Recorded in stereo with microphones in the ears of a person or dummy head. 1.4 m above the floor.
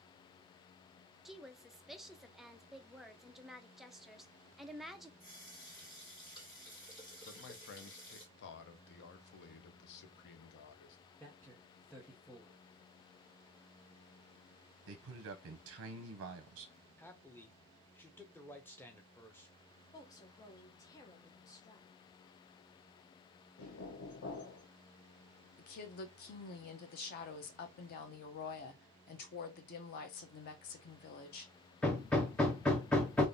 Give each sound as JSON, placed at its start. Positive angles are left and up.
{"t": 1.2, "sound": "a woman speaking", "side_deg": 0, "distance_m": 0.5}
{"t": 5.2, "sound": "a running tap", "side_deg": 25, "distance_m": 1.7}
{"t": 7.2, "sound": "a man speaking", "side_deg": 65, "distance_m": 0.7}
{"t": 11.2, "sound": "a man speaking", "side_deg": 0, "distance_m": 1.3}
{"t": 14.9, "sound": "a man speaking", "side_deg": -60, "distance_m": 0.6}
{"t": 17.0, "sound": "a man speaking", "side_deg": 10, "distance_m": 0.6}
{"t": 19.9, "sound": "a woman speaking", "side_deg": 20, "distance_m": 0.7}
{"t": 23.6, "sound": "knocking", "side_deg": 50, "distance_m": 1.0}
{"t": 25.6, "sound": "a woman speaking", "side_deg": 50, "distance_m": 0.7}
{"t": 31.8, "sound": "hammering", "side_deg": 10, "distance_m": 0.6}